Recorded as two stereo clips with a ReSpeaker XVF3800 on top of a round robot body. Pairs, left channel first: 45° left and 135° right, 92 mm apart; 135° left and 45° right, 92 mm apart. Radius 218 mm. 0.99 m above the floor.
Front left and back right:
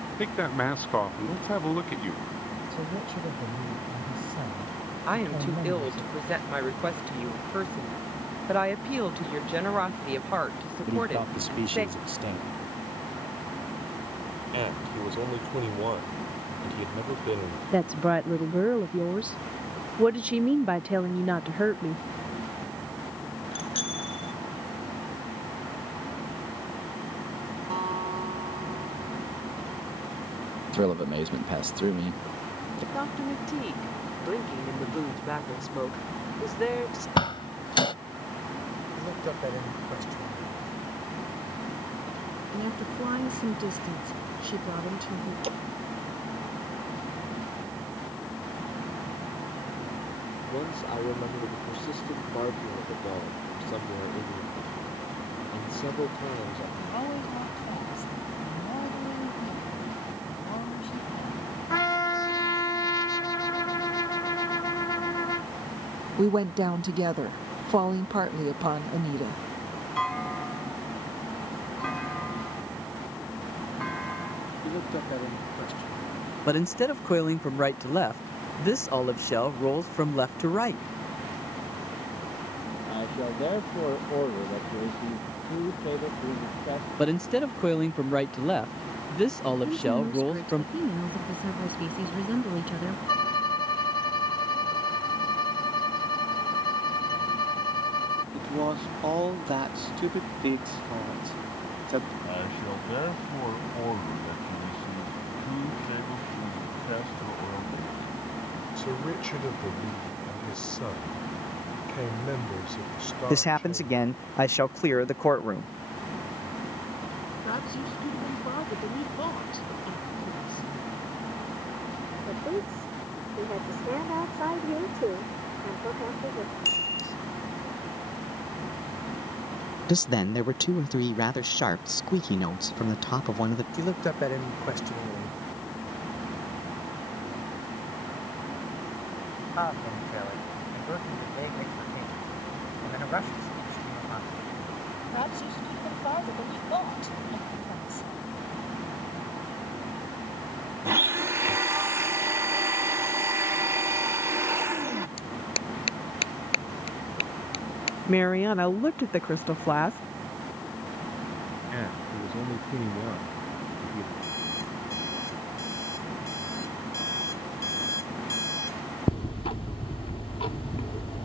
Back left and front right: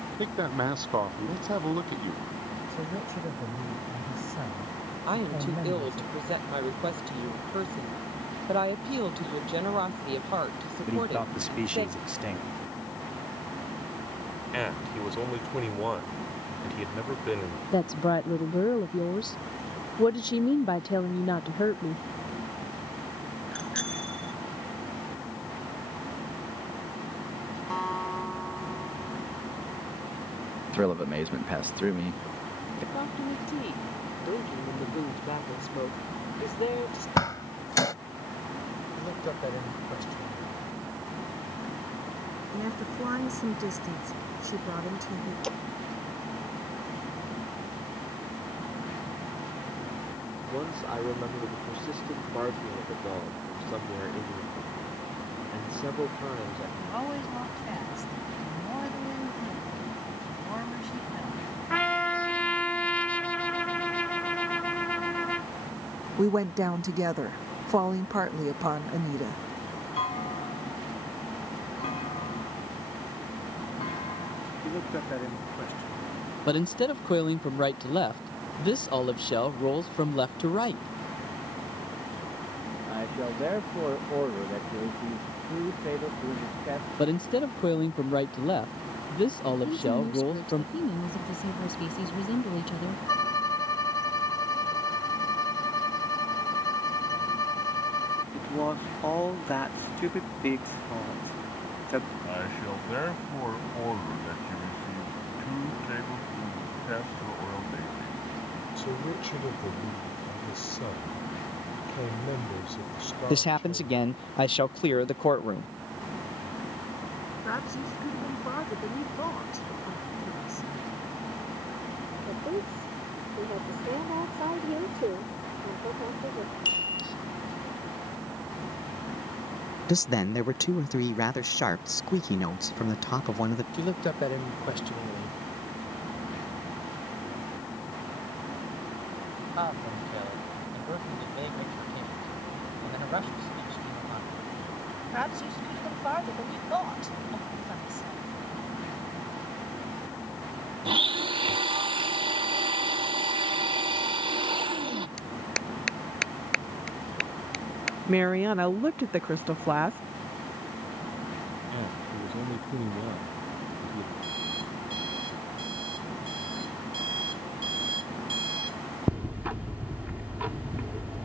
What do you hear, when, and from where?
0.2 s a man speaking: 25° right
2.7 s a man speaking: 105° right
5.1 s a woman speaking: 60° right
10.9 s a man speaking: 125° right
14.5 s a man speaking: 130° right
17.7 s a woman speaking: 155° left
23.5 s a bicycle bell: 55° left
27.7 s a guitar: 140° right
30.7 s a man speaking: 120° right
32.9 s a woman speaking: 135° left
37.2 s a door slam: 80° left
39.0 s a man speaking: straight behind
42.5 s a woman speaking: 100° right
45.4 s a splash: 140° right
50.5 s a man speaking: 35° left
56.8 s a woman speaking: 40° left
61.7 s a trumpet: 65° left
66.2 s a woman speaking: 100° right
70.0 s a clunk: 130° left
74.6 s a man speaking: 65° left
76.5 s a man speaking: 105° left
82.9 s a man speaking: 20° left
87.0 s a man speaking: 130° left
89.6 s a woman speaking: 155° left
93.1 s a violin: 85° left
98.3 s a man speaking: 155° right
102.2 s a man speaking: 70° left
108.8 s a man speaking: 125° left
113.3 s a man speaking: 105° left
117.5 s a woman speaking: 75° left
122.3 s a woman speaking: 70° right
126.7 s a chime: 100° left
129.9 s a man speaking: 85° left
133.7 s a man speaking: 100° left
139.6 s a man speaking: 15° right
145.1 s a woman speaking: 35° left
150.8 s a blender: 70° right
155.2 s a clap: 55° left
158.1 s a woman speaking: 5° left
161.7 s a man speaking: 60° right
164.2 s an alarm clock: 10° right
169.1 s ticking: 25° left